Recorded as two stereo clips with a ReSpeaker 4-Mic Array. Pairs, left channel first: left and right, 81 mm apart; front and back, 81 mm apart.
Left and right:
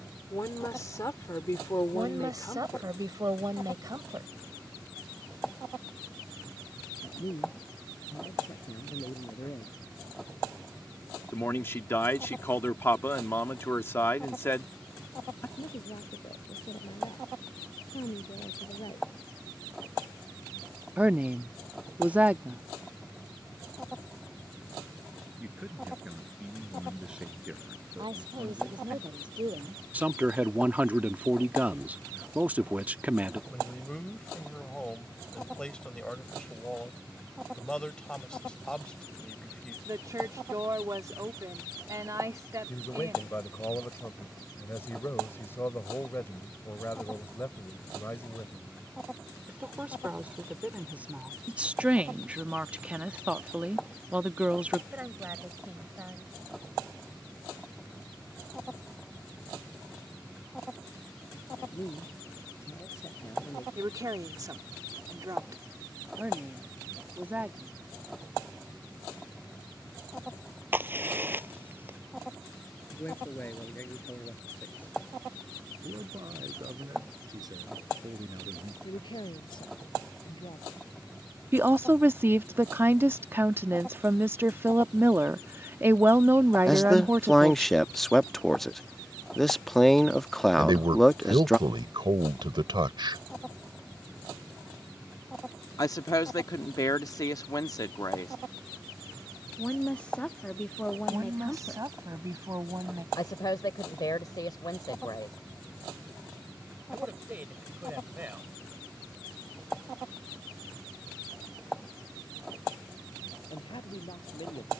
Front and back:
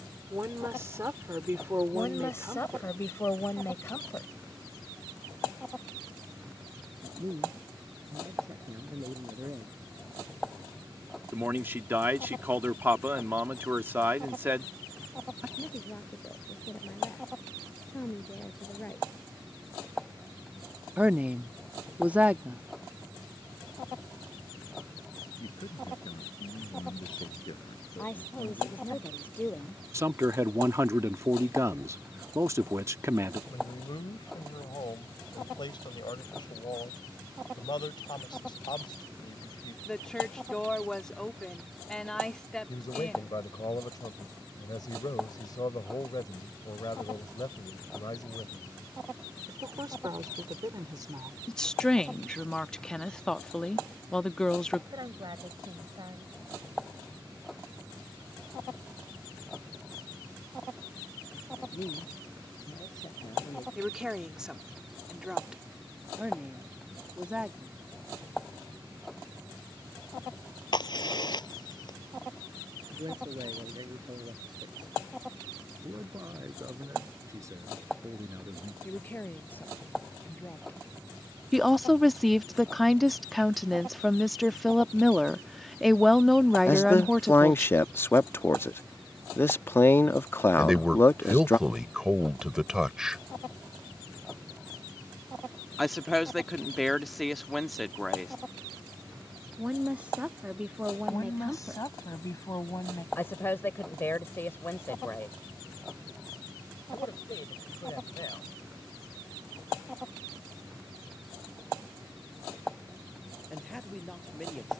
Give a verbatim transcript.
One must suffer before one, one may must comfort. suffer before one may comfort. The morning she died, she called her papa and mama to her side and said, "Make it rock a bit instead of my left. Tell me there to the right." Her name was Agna. You couldn't have done anyone to take care of her. I suppose it was nobody's doing. Sumter had one hundred forty guns, most of which commanded. When removed from her home and placed on the artificial walls, the mother Thomas obstinately refused. The church door was open, and I stepped in. He was awakened in. by the call of a trumpet, and as he rose, he saw the whole regiment, or rather what was left of it, rising with him. The horse browsed with a bit in his mouth. It's strange, remarked Kenneth thoughtfully, while the girls were. But I'm glad they came, son. They were carrying something and dropped it. Her name was Agnes. Went away while Yankee covered up his face. Goodbye, Governor, she said, holding out her hand. They were carrying something and dropped it. He also received the kindest countenance from Mister Philip Miller, a well-known writer on horticulture. As the flying ship swept towards it, this plain of cloud and they were looked as filthily cold to the touch. I suppose they couldn't bear to see us win, said Grace. One must suffer before one, one may comfort. One must suffer before one may. I suppose they couldn't bear to see us win, said Grace. I would have stayed if it could have availed. And had we not many of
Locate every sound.
0.3 s a woman speaking: 130° left
1.9 s a woman speaking: 55° right
7.0 s a man speaking: 130° left
11.3 s a man speaking: 130° left
15.6 s a woman speaking: 70° left
21.0 s a woman speaking: 130° right
25.4 s a man speaking: 15° right
28.0 s a woman speaking: 70° right
29.9 s a man speaking: 150° right
33.5 s a man speaking: 10° left
39.9 s a woman speaking: 75° right
42.7 s a man speaking: 30° left
49.5 s a woman speaking: 160° right
51.5 s a woman speaking: 60° right
54.9 s a woman speaking: 160° right
61.6 s a man speaking: 30° left
63.8 s a woman speaking: 100° right
66.2 s a woman speaking: 120° right
70.7 s a crack: 30° right
72.9 s a man speaking: 155° left
75.8 s a man speaking: 130° right
78.8 s a woman speaking: 70° left
81.5 s a woman speaking: 90° right
86.7 s a man speaking: 5° left
90.6 s a man speaking: 95° right
95.8 s a woman speaking: 90° left
99.6 s a woman speaking: 140° left
101.1 s a woman speaking: 45° right
103.2 s a woman speaking: 60° left
106.9 s a man speaking: 25° right
113.5 s a man speaking: 85° left